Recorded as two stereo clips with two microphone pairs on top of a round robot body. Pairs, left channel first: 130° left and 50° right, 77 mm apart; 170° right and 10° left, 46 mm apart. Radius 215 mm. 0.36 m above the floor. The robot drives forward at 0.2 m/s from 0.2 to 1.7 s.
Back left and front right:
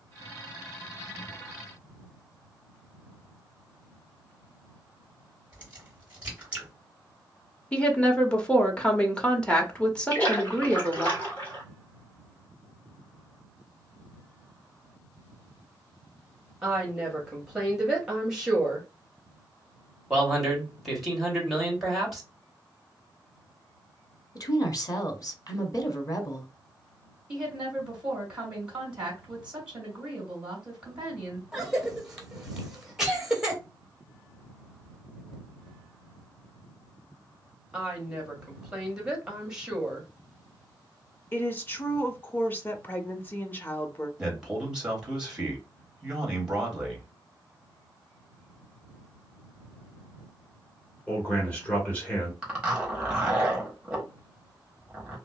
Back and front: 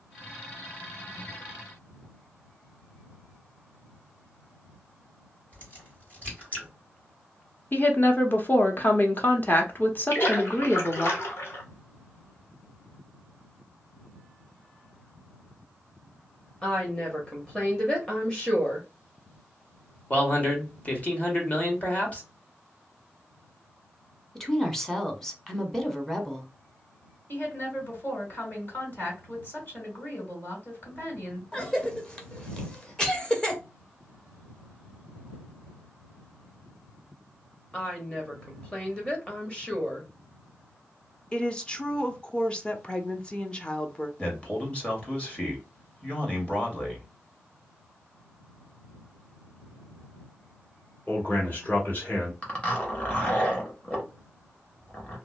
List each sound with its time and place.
5.5 s a crack: 120° right, 2 m
7.7 s a woman speaking: 150° right, 1.1 m
10.1 s a splash: 165° right, 1.4 m
16.6 s a woman speaking: 120° right, 1.3 m
20.1 s a man speaking: 130° right, 1.7 m
24.4 s a woman speaking: 120° left, 1.0 m
27.3 s a woman speaking: 130° right, 2.5 m
31.5 s a cough: 115° right, 0.9 m
37.7 s a woman speaking: 120° right, 1.5 m
41.3 s a woman speaking: 175° left, 0.8 m
44.2 s a man speaking: 120° right, 1.9 m
51.1 s a man speaking: 160° right, 1.8 m
52.4 s a zipper: 115° right, 1.7 m